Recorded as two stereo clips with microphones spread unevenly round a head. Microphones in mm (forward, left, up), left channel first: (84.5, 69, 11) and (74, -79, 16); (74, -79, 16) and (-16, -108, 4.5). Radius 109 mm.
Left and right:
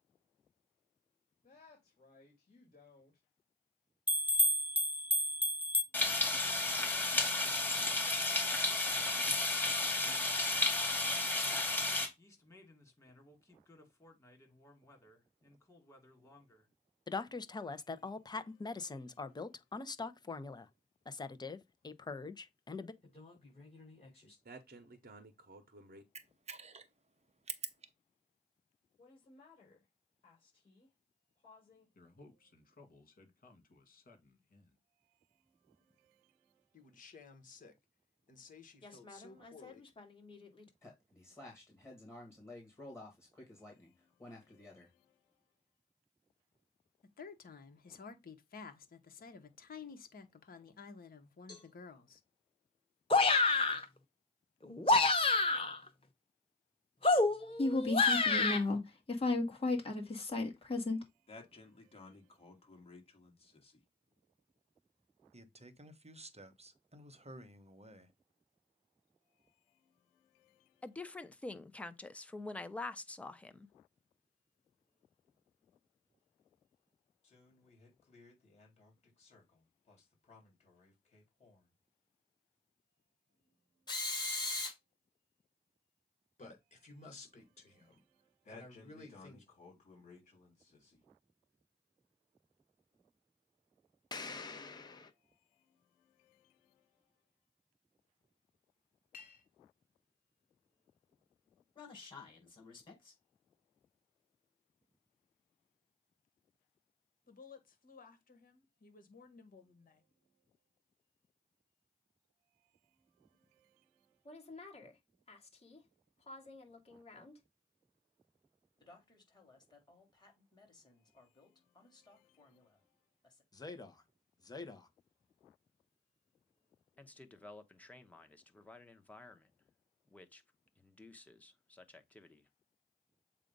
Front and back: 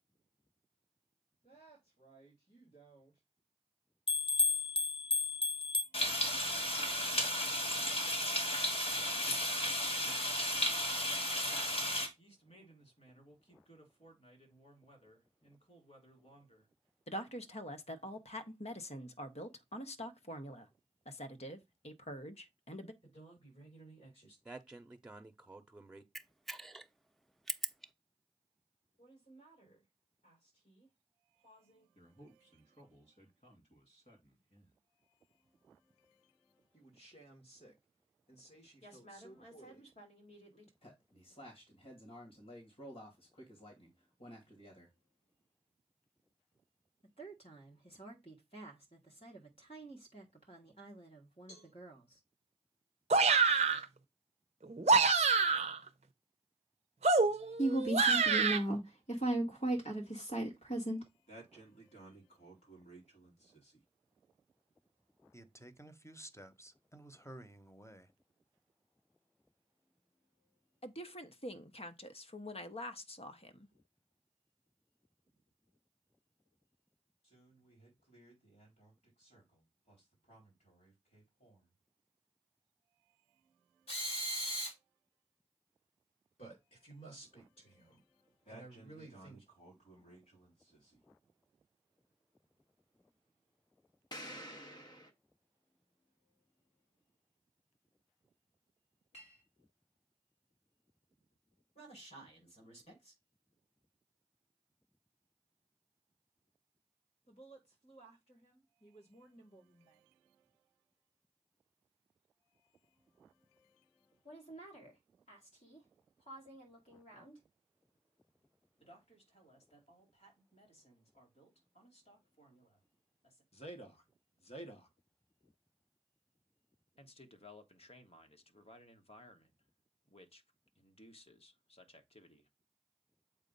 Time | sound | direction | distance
1.4 | a woman speaking | 50° left | 2.5 m
4.1 | a bell | 15° right | 0.7 m
5.9 | frying | 10° left | 1.9 m
12.2 | a man speaking | 15° left | 3 m
17.1 | a woman speaking | 20° left | 0.8 m
23.0 | a man speaking | 40° left | 4 m
24.4 | a man speaking | 85° right | 0.8 m
26.1 | a camera shutter | 65° right | 0.7 m
29.0 | a woman speaking | 35° left | 4.5 m
31.9 | a man speaking | 65° left | 2 m
36.7 | a man speaking | 60° left | 1.6 m
38.8 | a woman speaking | 30° left | 2.5 m
40.8 | a man speaking | 15° left | 2 m
47.0 | a woman speaking | 70° left | 1.1 m
51.5 | a cowbell | 25° left | 4.5 m
53.1 | a shout | 155° left | 0.6 m
57.6 | a woman speaking | 35° left | 1.8 m
61.3 | a man speaking | 35° left | 2.5 m
65.3 | a man speaking | 45° right | 0.9 m
70.8 | a woman speaking | 5° left | 0.8 m
77.2 | a man speaking | 45° left | 3.5 m
83.9 | a drill | 25° left | 2.5 m
86.4 | a man speaking | 45° left | 4.5 m
88.5 | a man speaking | 45° left | 3 m
94.1 | an explosion | 30° left | 0.7 m
99.1 | a clink | 55° left | 2.5 m
101.8 | a man speaking | 30° left | 5.5 m
107.3 | a woman speaking | 65° left | 1.7 m
114.2 | a woman speaking | 35° left | 2.5 m
118.8 | a woman speaking | 25° left | 3 m
123.5 | a man speaking | 25° left | 1.2 m
127.0 | a man speaking | 5° left | 1.0 m